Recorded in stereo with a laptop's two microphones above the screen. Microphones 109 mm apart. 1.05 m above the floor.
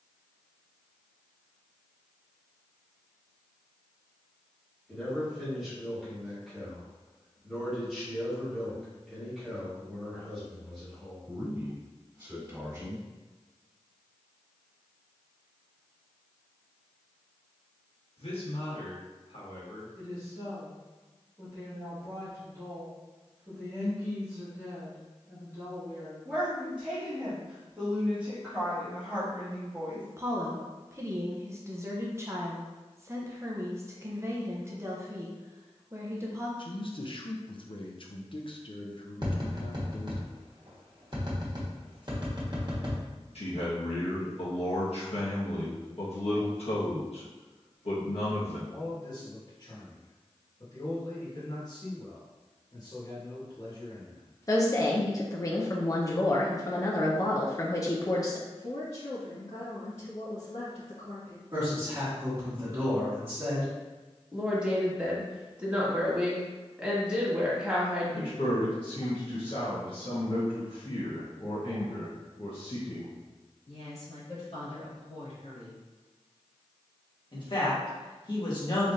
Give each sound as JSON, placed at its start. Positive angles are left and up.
{"t": 4.9, "sound": "a man speaking", "side_deg": 0, "distance_m": 2.0}
{"t": 11.3, "sound": "a man speaking", "side_deg": -30, "distance_m": 1.6}
{"t": 18.2, "sound": "a man speaking", "side_deg": 60, "distance_m": 1.7}
{"t": 19.9, "sound": "a woman speaking", "side_deg": -30, "distance_m": 2.0}
{"t": 26.2, "sound": "a woman speaking", "side_deg": -10, "distance_m": 1.7}
{"t": 30.2, "sound": "a woman speaking", "side_deg": -25, "distance_m": 0.6}
{"t": 36.6, "sound": "a man speaking", "side_deg": 50, "distance_m": 0.6}
{"t": 39.2, "sound": "tapping", "side_deg": -40, "distance_m": 1.2}
{"t": 43.4, "sound": "a man speaking", "side_deg": 65, "distance_m": 1.2}
{"t": 48.7, "sound": "a man speaking", "side_deg": 40, "distance_m": 1.4}
{"t": 54.5, "sound": "a woman speaking", "side_deg": 30, "distance_m": 0.6}
{"t": 58.5, "sound": "a woman speaking", "side_deg": 70, "distance_m": 1.3}
{"t": 61.5, "sound": "a man speaking", "side_deg": -25, "distance_m": 1.8}
{"t": 64.3, "sound": "a woman speaking", "side_deg": -10, "distance_m": 1.5}
{"t": 68.1, "sound": "a man speaking", "side_deg": 50, "distance_m": 1.1}
{"t": 73.7, "sound": "a woman speaking", "side_deg": 75, "distance_m": 1.8}
{"t": 77.3, "sound": "a man speaking", "side_deg": 45, "distance_m": 1.2}